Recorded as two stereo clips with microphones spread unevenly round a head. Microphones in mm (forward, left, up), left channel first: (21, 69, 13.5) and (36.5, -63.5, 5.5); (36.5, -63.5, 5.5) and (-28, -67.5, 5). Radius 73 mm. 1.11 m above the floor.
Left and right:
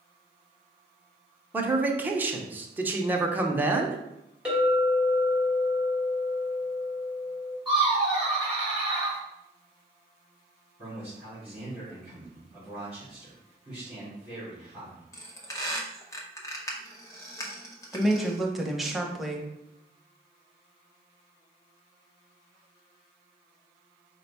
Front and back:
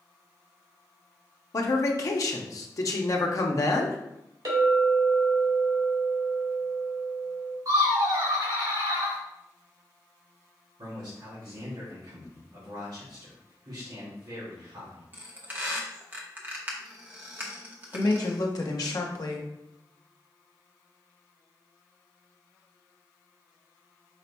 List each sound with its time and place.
1.5 s a man speaking: 10° right, 0.7 m
4.5 s a clink: 170° right, 1.9 m
7.7 s laughter: 175° right, 2 m
10.8 s a man speaking: 165° right, 2.5 m
15.1 s a squeak: 140° left, 0.6 m
17.9 s a woman speaking: 5° left, 0.9 m